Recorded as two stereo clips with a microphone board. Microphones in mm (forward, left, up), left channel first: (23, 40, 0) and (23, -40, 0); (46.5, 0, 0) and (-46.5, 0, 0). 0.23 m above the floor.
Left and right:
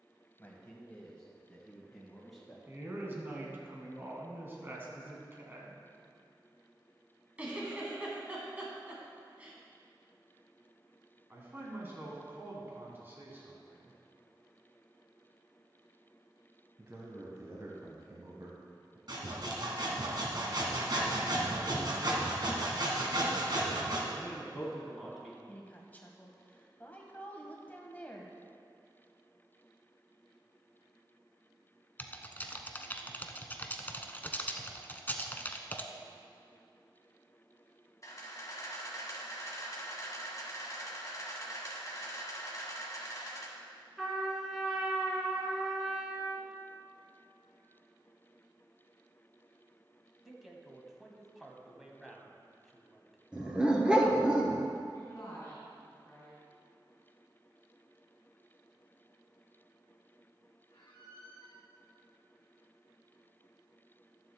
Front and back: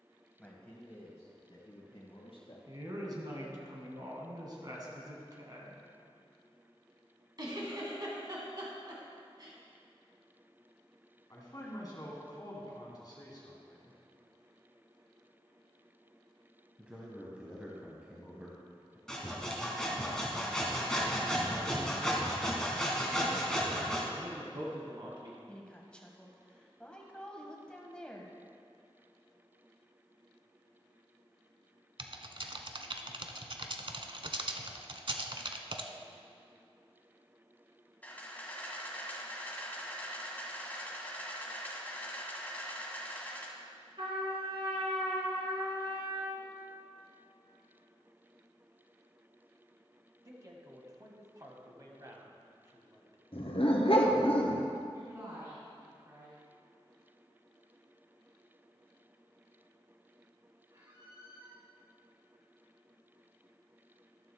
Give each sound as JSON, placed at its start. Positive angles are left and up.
{"t": 0.4, "sound": "a man speaking", "azimuth_deg": 70, "distance_m": 1.2}
{"t": 2.7, "sound": "a woman speaking", "azimuth_deg": -145, "distance_m": 2.0}
{"t": 7.4, "sound": "a giggle", "azimuth_deg": -155, "distance_m": 1.8}
{"t": 11.3, "sound": "a man speaking", "azimuth_deg": -35, "distance_m": 2.5}
{"t": 16.8, "sound": "a man speaking", "azimuth_deg": -110, "distance_m": 1.3}
{"t": 19.1, "sound": "sawing", "azimuth_deg": -80, "distance_m": 1.8}
{"t": 24.1, "sound": "a man speaking", "azimuth_deg": 180, "distance_m": 1.5}
{"t": 25.5, "sound": "a woman speaking", "azimuth_deg": 65, "distance_m": 1.2}
{"t": 32.0, "sound": "typing on a keyboard", "azimuth_deg": 155, "distance_m": 0.6}
{"t": 38.0, "sound": "a camera shutter", "azimuth_deg": 65, "distance_m": 1.6}
{"t": 44.0, "sound": "a trumpet", "azimuth_deg": 180, "distance_m": 2.0}
{"t": 50.2, "sound": "a man speaking", "azimuth_deg": -175, "distance_m": 1.2}
{"t": 53.3, "sound": "a dog barking", "azimuth_deg": -10, "distance_m": 1.3}
{"t": 54.9, "sound": "a woman speaking", "azimuth_deg": 135, "distance_m": 2.5}
{"t": 60.7, "sound": "a squeak", "azimuth_deg": 125, "distance_m": 1.9}